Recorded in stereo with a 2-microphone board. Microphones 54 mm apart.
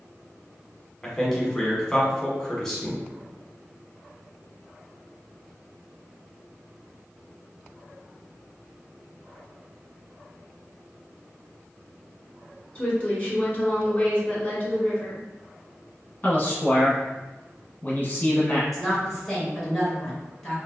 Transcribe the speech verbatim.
I thank you for your thoughtful courtesy. Swiftly she went along the ways that led to the river. Hello, Squire. When you see the map... It's not the same, but another one. That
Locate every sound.
1.0 s a man speaking: 10° left (ahead or behind), 1.1 m
12.8 s a woman speaking: 25° left (ahead or behind), 1.4 m
16.2 s a man speaking: 35° left (ahead or behind), 1.2 m
18.7 s a woman speaking: centre (ahead or behind), 1.6 m